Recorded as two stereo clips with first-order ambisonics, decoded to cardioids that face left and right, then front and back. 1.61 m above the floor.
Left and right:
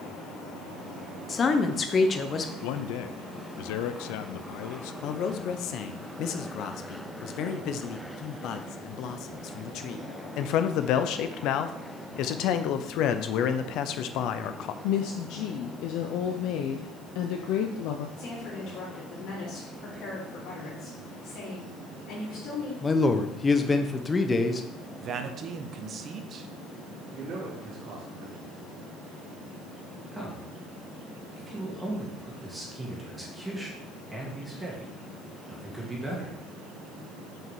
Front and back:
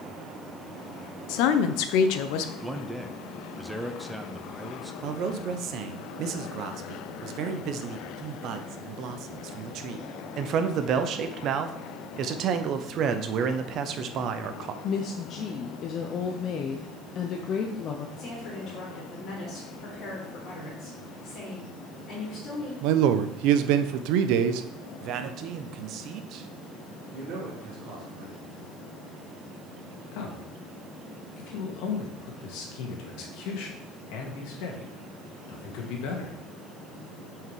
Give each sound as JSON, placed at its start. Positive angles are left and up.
{"t": 1.3, "sound": "a woman speaking", "azimuth_deg": 20, "distance_m": 0.7}
{"t": 2.6, "sound": "a man speaking", "azimuth_deg": 90, "distance_m": 0.6}
{"t": 5.0, "sound": "a man speaking", "azimuth_deg": 135, "distance_m": 0.7}
{"t": 10.4, "sound": "a man speaking", "azimuth_deg": 130, "distance_m": 0.6}
{"t": 14.8, "sound": "a woman speaking", "azimuth_deg": 55, "distance_m": 0.6}
{"t": 18.2, "sound": "a woman speaking", "azimuth_deg": 60, "distance_m": 3.0}
{"t": 22.8, "sound": "a man speaking", "azimuth_deg": 165, "distance_m": 0.6}
{"t": 25.0, "sound": "a man speaking", "azimuth_deg": -145, "distance_m": 0.6}
{"t": 27.1, "sound": "a man speaking", "azimuth_deg": -135, "distance_m": 3.0}
{"t": 30.1, "sound": "a man speaking", "azimuth_deg": -10, "distance_m": 1.6}